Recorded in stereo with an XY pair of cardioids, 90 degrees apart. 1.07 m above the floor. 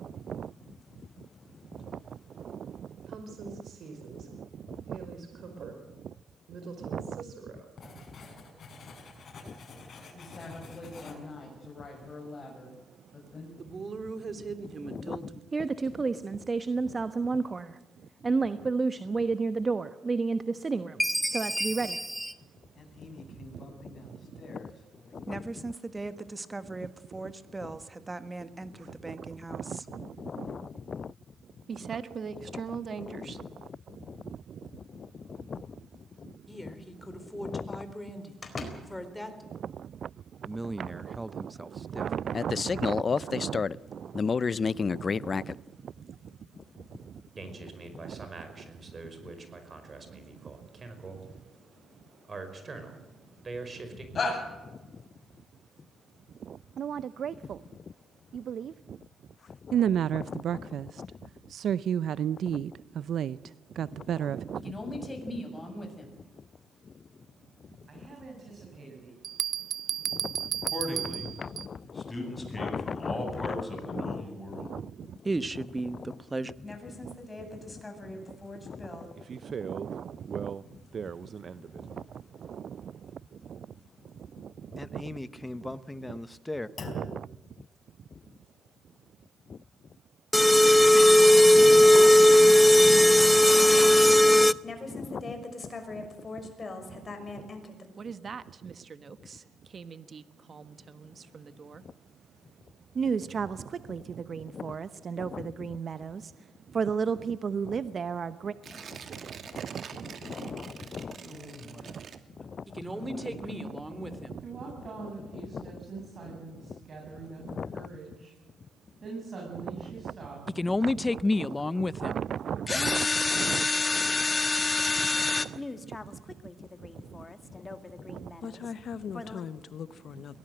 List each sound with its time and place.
3.1 s a woman speaking: 60° right, 4.5 m
7.8 s writing: 60° left, 6.5 m
10.2 s a woman speaking: 40° left, 6 m
13.6 s a woman speaking: 35° right, 3 m
15.5 s a woman speaking: 20° right, 1.0 m
21.0 s a chime: 5° left, 1.7 m
22.8 s a man speaking: 55° left, 7.5 m
25.3 s a woman speaking: 10° right, 1.6 m
31.7 s a woman speaking: 40° right, 1.9 m
36.5 s a woman speaking: 15° left, 4 m
38.4 s a door slam: 40° left, 4.5 m
40.4 s a man speaking: 5° right, 0.6 m
42.3 s a man speaking: 50° left, 0.5 m
47.4 s a man speaking: 30° right, 5 m
54.1 s a shout: 50° left, 9 m
56.8 s a woman speaking: 55° right, 0.6 m
59.7 s a woman speaking: 60° right, 0.6 m
64.5 s a woman speaking: 25° left, 7 m
67.9 s a man speaking: 40° right, 6.5 m
69.2 s a bell: 60° right, 0.9 m
70.7 s a man speaking: 20° left, 8.5 m
75.2 s a woman speaking: 10° right, 1.0 m
76.6 s a woman speaking: 25° left, 7.5 m
79.2 s a man speaking: 40° right, 0.6 m
84.8 s a man speaking: 20° left, 1.0 m
86.8 s a clunk: 50° left, 4.5 m
90.3 s an alarm: 15° left, 0.6 m
94.6 s a woman speaking: 40° left, 6 m
98.0 s a woman speaking: 40° right, 1.3 m
103.0 s a woman speaking: 40° right, 1.0 m
108.6 s tearing paper: 50° right, 2.5 m
111.2 s a man speaking: 25° left, 9 m
112.7 s a woman speaking: 10° right, 3 m
114.4 s a woman speaking: 40° right, 8.5 m
120.5 s a woman speaking: 30° left, 0.6 m
122.7 s a drill: 35° left, 1.1 m
125.5 s a woman speaking: 30° left, 2 m
128.4 s a woman speaking: 70° left, 0.9 m